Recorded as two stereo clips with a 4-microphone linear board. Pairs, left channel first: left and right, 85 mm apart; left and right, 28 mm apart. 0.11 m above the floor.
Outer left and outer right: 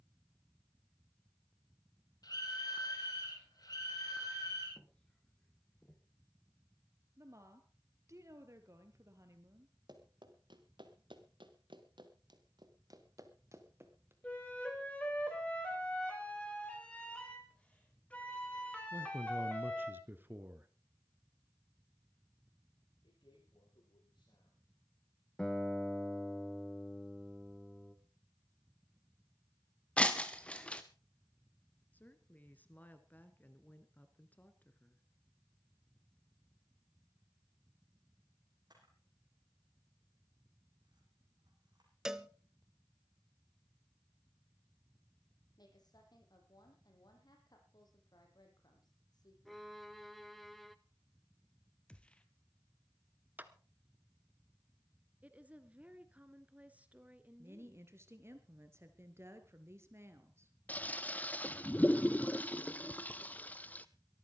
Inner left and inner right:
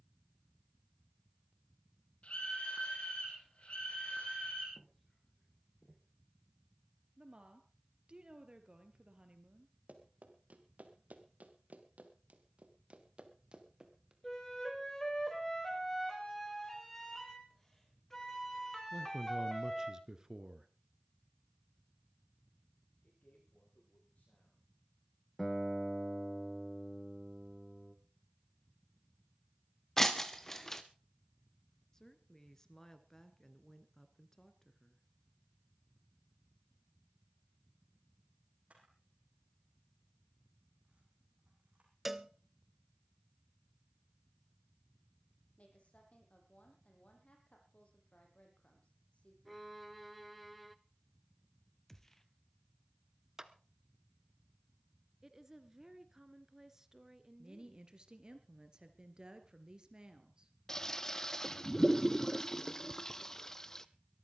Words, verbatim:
Mama, do you know where they're going for the honeymoon? Life went on much as before. It gave forth a wooden sound. Certainly he smiled back and went up and talked to her. Make a stuffing of one and one half cupfuls of dry breadcrumbs. Season. It is a very commonplace story indeed. Many interesting implements have been dug from these mounds.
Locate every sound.
2.2 s a scream: 55° left (ahead or behind), 3.5 m; by 4.7 s 50° left (ahead or behind), 5 m
4.8 s footsteps: 10° left (ahead or behind), 4 m; by 6.0 s 20° left (ahead or behind), 3.5 m
7.2 s a woman speaking: 40° right (ahead or behind), 2.5 m
9.9 s running footsteps: 65° right (ahead or behind), 3 m; by 14.1 s 30° right (ahead or behind), 3 m
14.2 s a flute: 15° left (ahead or behind), 4 m
18.9 s a man speaking: 25° right (ahead or behind), 1.3 m
23.0 s a man speaking: 80° left, 8 m
25.4 s a guitar: 10° left (ahead or behind), 2.5 m
30.0 s breaking glass: 15° left (ahead or behind), 1.5 m
31.9 s a woman speaking: 20° left (ahead or behind), 1.5 m
38.7 s a camera shutter: 60° right (ahead or behind), 6 m
42.0 s a cowbell: 5° right (ahead or behind), 0.7 m
45.6 s a woman speaking: 60° left (ahead or behind), 5 m
49.5 s a violin: centre (ahead or behind), 0.7 m
51.9 s a gunshot: 15° left (ahead or behind), 1.1 m
53.4 s a clap: 20° right (ahead or behind), 1.0 m
55.2 s a woman speaking: 20° right (ahead or behind), 1.4 m
57.4 s a woman speaking: 35° right (ahead or behind), 2 m
60.7 s a toilet flushing: 20° left (ahead or behind), 0.6 m